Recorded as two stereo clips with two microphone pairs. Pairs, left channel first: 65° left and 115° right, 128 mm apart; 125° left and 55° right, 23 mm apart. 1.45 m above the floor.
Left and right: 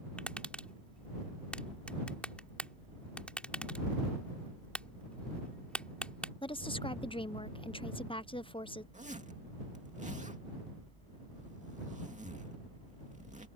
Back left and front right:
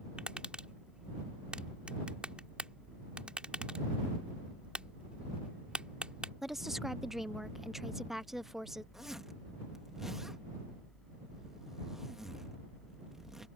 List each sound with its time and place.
0.2 s tapping: 20° right
6.4 s a woman speaking: 15° left
8.9 s a zipper: 135° right